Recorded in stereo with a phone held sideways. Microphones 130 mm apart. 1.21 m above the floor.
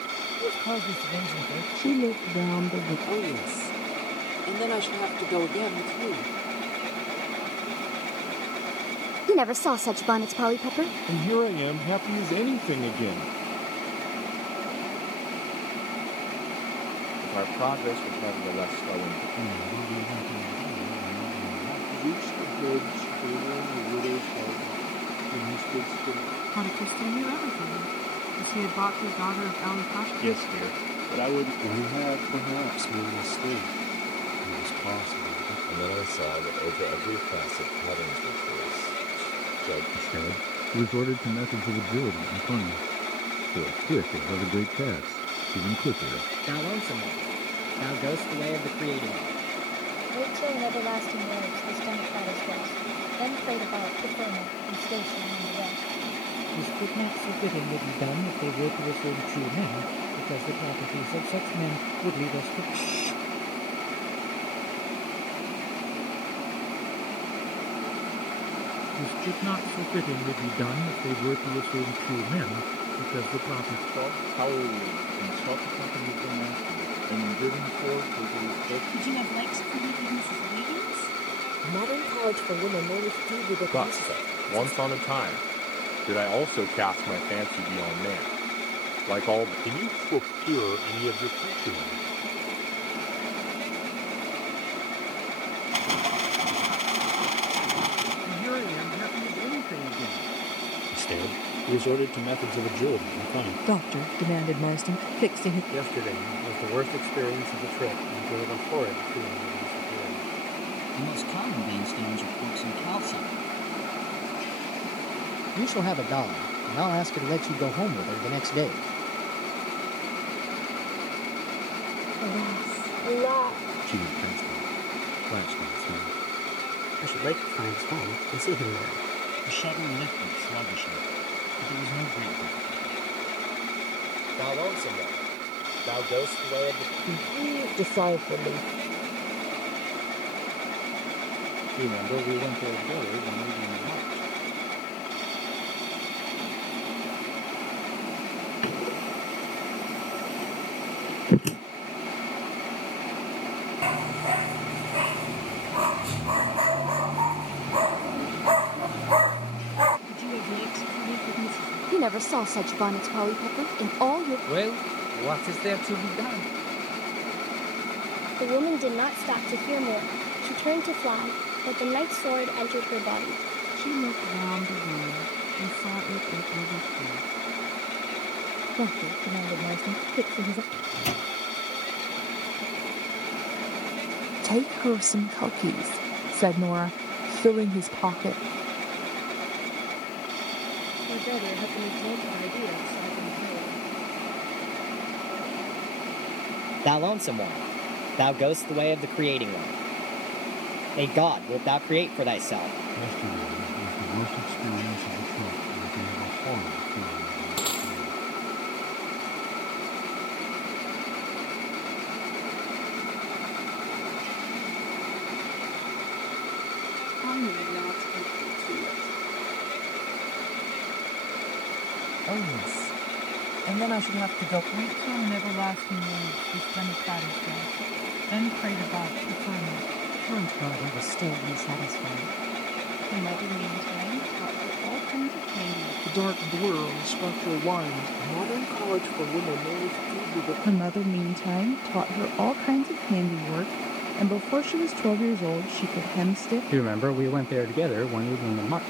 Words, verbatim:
What caused this engine break? She looked down the window. Oh, yes. And then I shall have to go again with you. You never saw such bonnets, Polly Pepper. And here I am, happy as anything again. If our progress was nevertheless slow and reached the bridge, they were in the widow's home, and he stood still. Honeycristal knew everything, as he had bought his daughter of Ali Pasha. Yes, dear, but I wouldn't. He had perhaps made a mistake. It was possible. And then I saw that over every facet patterns were traced. Instead, he resorted to methods of agility and cunning. For quick as other great cats, even quicker. Thou lonesome one, thou goest the way of the creating one. Wait till an everlasting robes this Democratus was, then prayed about preferment and station on the rest. His footmaps of bidding would be done if they were to refer to true men, because the properties of such men would lead us to... Shh! His footmaps of bidding would be done if they were to refer to true men, because the properties of power would consult the company of the master, and driven forth with his... Did you have likes for me and Missus Wiggins? Modern college for women may refuse with a Thus, once on a time, did I also cast my fancy beyond man. Like all... Can you procure any of your preaching? And here I am, happy as anything again. Instead, he resorted to methods of agility and cunning. Doctor, demanded Marston, fixing his... Yesterday was the worst experience of the trip, and gave a horrid feeling of insecurity. The most common beanstones are quartz and calcium. You shall have a dollar, and I'll ask her to let you go home with her the next day. Alas, alas. She would pinch me, flashed my smile. I should like to find his home and see him there. The shuttle lifted sluggishly, but there was no great difficulty. Thou lonesome one, thou goest the way of the... Please decipher me. Remember, we went there together when we were in the house. You never saw such bonnets, Polly Pepper, in all your... Well, what is there to be done? The woman did not stop to hear more. She turned to fly, but the knight's sword entered her body. She looked round the room and saw it at every place. Doctor, commanded Marston, fixing his... Take her some cookies, said Nora, filling his pocket. My brother had the most idea of solving the Thou lonesome one, thou goest the way of the creating one. A god wilt thou create for thyself. Yesterday was the worst experience of the trip, and it gave a horrible feeling of insecurity. I need not equal to it. Oh yes, and then I should have to go. Wait till an everlasting road with Democratic death, then prayed about preferment. Current brother was still unsatisfied. The mother meantime taught her all kinds of candy. The dark blur on the spectral lines. Modern college for women knows the... Her mother meantime taught her all kinds of handiwork, and before she was twelve years old, she could hemstick. You remember, we went there together when we were in the march.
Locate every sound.
0.4 s a man speaking: 45° left (ahead or behind); by 1.6 s 50° left (ahead or behind)
1.8 s a woman speaking: 30° left (ahead or behind)
3.1 s a woman speaking: 40° left (ahead or behind)
9.3 s a woman speaking: 25° right (ahead or behind)
11.1 s a man speaking: 50° left (ahead or behind)
17.2 s a man speaking: 45° left (ahead or behind)
19.4 s a man speaking: 60° left (ahead or behind)
21.9 s a man speaking: 50° right (ahead or behind)
26.6 s a woman speaking: 10° left (ahead or behind)
30.2 s a man speaking: 70° left (ahead or behind)
31.6 s a man speaking: 55° left (ahead or behind)
35.7 s a man speaking: 65° left (ahead or behind)
40.0 s a man speaking: 25° left (ahead or behind)
46.5 s a man speaking: centre (ahead or behind)
50.1 s a woman speaking: 30° right (ahead or behind)
56.5 s a man speaking: 65° left (ahead or behind)
62.7 s a drill: 70° left (ahead or behind)
69.0 s a man speaking: 10° left (ahead or behind)
74.0 s a man speaking: 70° right (ahead or behind)
78.9 s a woman speaking: 85° left
81.6 s a woman speaking: 55° right (ahead or behind)
83.7 s a man speaking: 15° left (ahead or behind)
89.7 s a man speaking: 55° left (ahead or behind)
95.7 s a rattle: 60° right (ahead or behind)
98.2 s a man speaking: 20° left (ahead or behind)
100.9 s a man speaking: 80° left
103.7 s a woman speaking: 80° left
105.7 s a man speaking: 20° right (ahead or behind)
111.0 s a man speaking: 50° left (ahead or behind)
115.5 s a man speaking: 30° left (ahead or behind)
122.2 s a woman speaking: 45° left (ahead or behind)
123.9 s a man speaking: 50° left (ahead or behind)
127.0 s a man speaking: 20° left (ahead or behind)
129.5 s a man speaking: 70° left (ahead or behind)
134.4 s a man speaking: 40° right (ahead or behind)
137.1 s a woman speaking: 55° right (ahead or behind)
141.8 s a man speaking: 60° right (ahead or behind)
148.6 s a door slam: 70° left (ahead or behind)
153.8 s a dog barking: 50° right (ahead or behind)
160.1 s a woman speaking: 65° left (ahead or behind)
161.9 s a woman speaking: 30° right (ahead or behind)
164.5 s a man speaking: 5° right (ahead or behind)
168.4 s a woman speaking: 60° right (ahead or behind)
173.8 s a woman speaking: 5° left (ahead or behind)
178.8 s a woman speaking: 80° right
180.7 s a microwave: 60° left (ahead or behind)
184.4 s a woman speaking: 30° right (ahead or behind)
191.1 s a woman speaking: 80° left
196.8 s a man speaking: 65° right (ahead or behind)
203.0 s a man speaking: 80° left
207.6 s breaking glass: 40° left (ahead or behind)
217.2 s a woman speaking: 40° left (ahead or behind)
222.3 s a woman speaking: 20° left (ahead or behind)
224.7 s a woman speaking: 10° left (ahead or behind)
230.1 s a woman speaking: 20° left (ahead or behind)
233.1 s a woman speaking: 10° left (ahead or behind)
236.1 s a woman speaking: 10° left (ahead or behind)
238.2 s a woman speaking: 10° left (ahead or behind)
240.7 s a woman speaking: 20° right (ahead or behind)
246.7 s a man speaking: 15° right (ahead or behind)